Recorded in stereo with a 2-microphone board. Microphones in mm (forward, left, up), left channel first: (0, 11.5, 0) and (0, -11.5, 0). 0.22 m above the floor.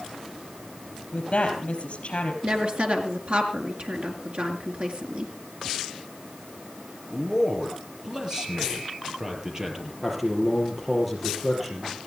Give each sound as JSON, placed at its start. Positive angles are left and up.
{"t": 1.1, "sound": "a woman speaking", "side_deg": 50, "distance_m": 5.0}
{"t": 2.4, "sound": "a woman speaking", "side_deg": -60, "distance_m": 4.0}
{"t": 7.1, "sound": "a man speaking", "side_deg": -25, "distance_m": 5.5}
{"t": 10.0, "sound": "a man speaking", "side_deg": 0, "distance_m": 5.0}